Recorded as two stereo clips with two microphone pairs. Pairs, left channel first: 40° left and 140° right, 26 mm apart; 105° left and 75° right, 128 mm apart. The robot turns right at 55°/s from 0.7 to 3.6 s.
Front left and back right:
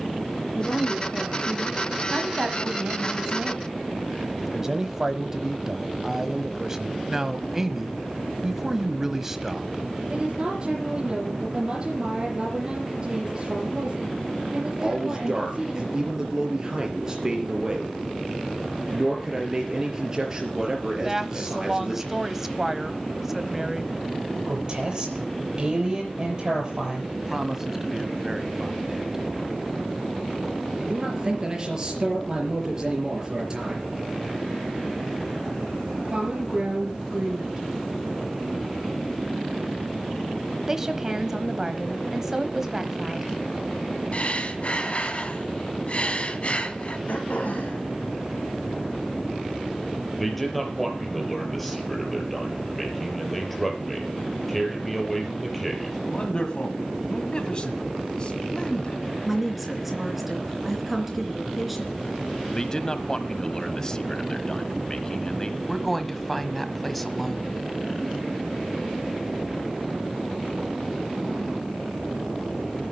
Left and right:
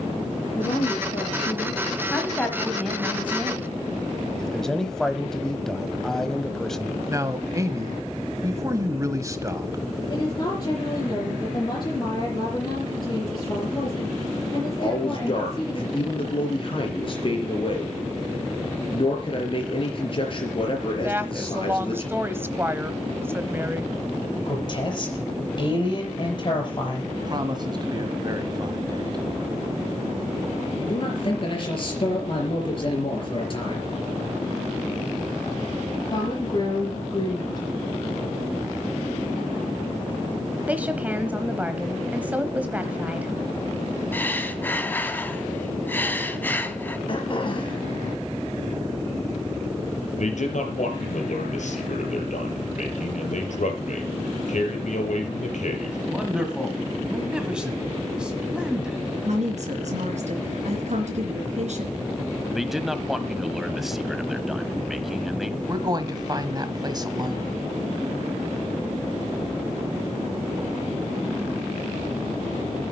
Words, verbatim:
Well, you can see how did that commandment was made? If there's any fighting to be done, I am the person. Now, Amy, before you really stop, It is not generally known that the much-admired laburnum contains a strong poison, and is All therefore was dark, and MSC. even the glow behind was fading away. Nor could I make any conjecture whatever as That to the is a size of long this. story, Squire, said Mary. Grotesque, alien, and terrifying. Promises to be a very fun day. I do not think that I shall stir up my motives any more for a time. Farmer Brown grieved. They shook hands on the bargain, and so it was ratified. They did not want me to learn the secret of their diamond making, and they drugged me, carried me away from the cave. Wonderful. Magnificent. Splendid. Manitsu is master. I have come to give you a patient. They did not want me to learn the secret of their diamond making, and they... We're going to find that place alone.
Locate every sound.
0.6 s a woman speaking: 55° left, 4.5 m; by 2.0 s 130° left, 4.5 m
2.1 s a woman speaking: 155° left, 1.8 m; by 3.7 s 120° right, 1.8 m
4.4 s a man speaking: 175° right, 1.0 m
7.1 s a man speaking: 90° right, 1.0 m
10.1 s a woman speaking: 155° left, 5 m
14.8 s a man speaking: 150° left, 4 m
21.0 s a woman speaking: 105° right, 0.9 m
24.5 s a woman speaking: 160° left, 6.5 m
27.1 s a man speaking: 85° right, 1.7 m
30.8 s a man speaking: 150° left, 5 m
36.0 s a woman speaking: 160° left, 5.5 m
40.6 s a woman speaking: 130° right, 1.0 m
44.1 s breathing: 40° left, 1.4 m
47.1 s throat clearing: 60° left, 3.5 m
50.2 s a man speaking: 125° left, 4 m
56.1 s a man speaking: 5° left, 1.8 m
59.2 s a woman speaking: 60° right, 3.5 m
62.5 s a man speaking: 15° left, 1.0 m
65.7 s a woman speaking: 45° right, 1.4 m